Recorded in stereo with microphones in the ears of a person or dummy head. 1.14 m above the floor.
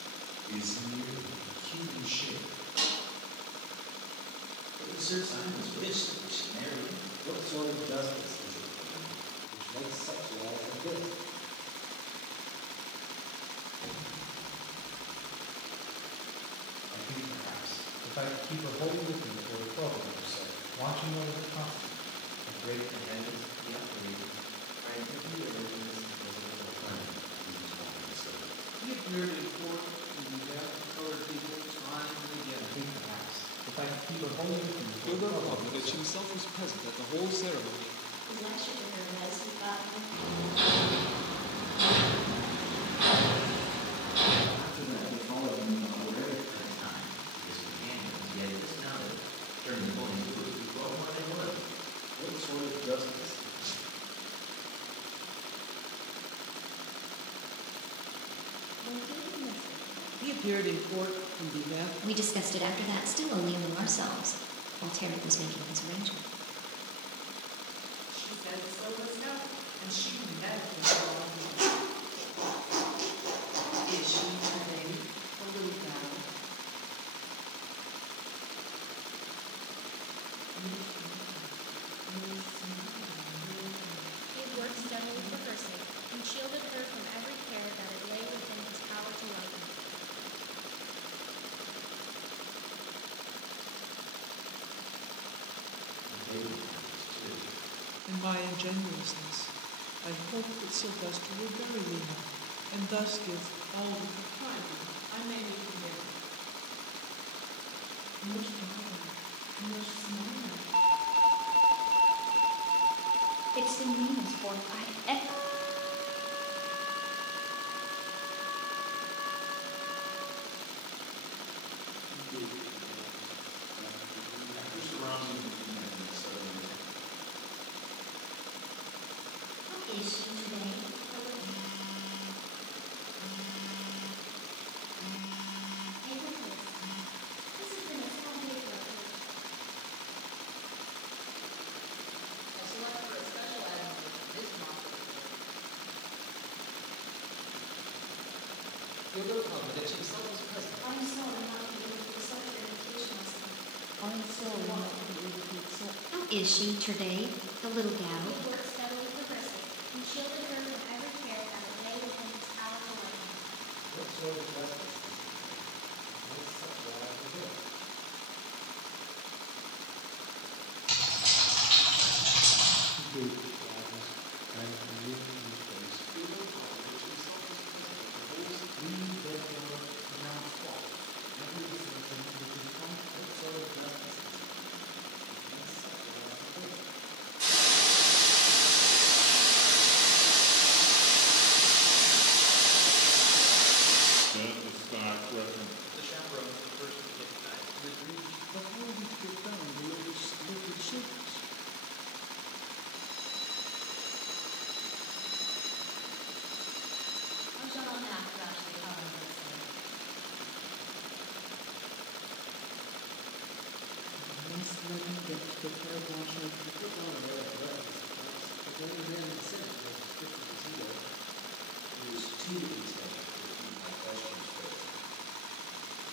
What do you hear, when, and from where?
0.5 s a man speaking: 60° right (ahead or behind), 3 m
2.8 s a snare drum: 70° right (ahead or behind), 4 m
4.8 s a man speaking: 40° right (ahead or behind), 3.5 m
7.2 s a man speaking: 10° right (ahead or behind), 2.5 m
13.8 s an explosion: 10° right (ahead or behind), 1.2 m
16.9 s a man speaking: 30° left (ahead or behind), 1.1 m
22.9 s a man speaking: 50° right (ahead or behind), 2.5 m
26.8 s a man speaking: 35° right (ahead or behind), 2 m
28.8 s a man speaking: 10° right (ahead or behind), 1.4 m
32.6 s a man speaking: 20° right (ahead or behind), 1.1 m
35.1 s a man speaking: 30° left (ahead or behind), 0.6 m
38.3 s a woman speaking: 35° right (ahead or behind), 3 m
40.1 s hammering: 35° right (ahead or behind), 4 m
44.6 s a man speaking: 25° left (ahead or behind), 1.4 m
46.5 s a man speaking: 50° right (ahead or behind), 4 m
52.2 s a man speaking: 5° right (ahead or behind), 2.5 m
53.6 s a whoosh: 25° right (ahead or behind), 1.3 m
58.8 s a woman speaking: 20° left (ahead or behind), 0.8 m
60.2 s a man speaking: 30° right (ahead or behind), 0.6 m
62.0 s a woman speaking: 30° right (ahead or behind), 0.8 m
68.1 s a woman speaking: 85° right, 2.5 m
70.8 s a zipper: 45° right (ahead or behind), 1.2 m
73.7 s a woman speaking: 20° right (ahead or behind), 2.0 m
80.5 s a woman speaking: 40° right (ahead or behind), 1.9 m
84.3 s a woman speaking: 30° right (ahead or behind), 0.6 m
96.1 s a man speaking: 50° right (ahead or behind), 2.5 m
98.1 s a woman speaking: 40° right (ahead or behind), 0.7 m
104.3 s a woman speaking: 50° right (ahead or behind), 1.9 m
108.2 s a woman speaking: centre (ahead or behind), 4 m
110.7 s an alarm: 40° right (ahead or behind), 0.5 m
113.5 s a woman speaking: 5° left (ahead or behind), 1.0 m
115.2 s a flute: 5° right (ahead or behind), 0.7 m
122.1 s a man speaking: 60° right (ahead or behind), 3.5 m
124.5 s a man speaking: 20° left (ahead or behind), 2.5 m
129.7 s a woman speaking: 5° right (ahead or behind), 2.5 m
131.4 s a phone buzzing: 50° left (ahead or behind), 0.8 m
136.0 s a woman speaking: 45° right (ahead or behind), 1.8 m
142.6 s a woman speaking: 20° right (ahead or behind), 4 m
149.1 s a man speaking: 25° right (ahead or behind), 1.9 m
150.8 s a woman speaking: 20° left (ahead or behind), 3 m
154.0 s a woman speaking: 10° right (ahead or behind), 0.5 m
156.1 s a woman speaking: 10° right (ahead or behind), 1.2 m
158.2 s a woman speaking: 40° right (ahead or behind), 1.8 m
163.9 s a man speaking: 20° left (ahead or behind), 2.5 m
170.9 s typing on a keyboard: 40° right (ahead or behind), 2.5 m
173.0 s a man speaking: 20° right (ahead or behind), 1.0 m
176.1 s a man speaking: 80° right, 1.6 m
178.8 s a man speaking: 15° left (ahead or behind), 1.9 m
183.1 s a man speaking: 65° right (ahead or behind), 1.5 m
187.4 s a hiss: 50° right (ahead or behind), 4 m
194.3 s a man speaking: 35° right (ahead or behind), 1.0 m
196.0 s a man speaking: 5° left (ahead or behind), 1.6 m
198.5 s a man speaking: 30° left (ahead or behind), 0.7 m
202.9 s a bell: 5° right (ahead or behind), 2.5 m
207.6 s a woman speaking: 5° right (ahead or behind), 2 m
214.2 s a woman speaking: 10° left (ahead or behind), 0.6 m
216.6 s a man speaking: 45° left (ahead or behind), 0.9 m
221.9 s a man speaking: centre (ahead or behind), 3 m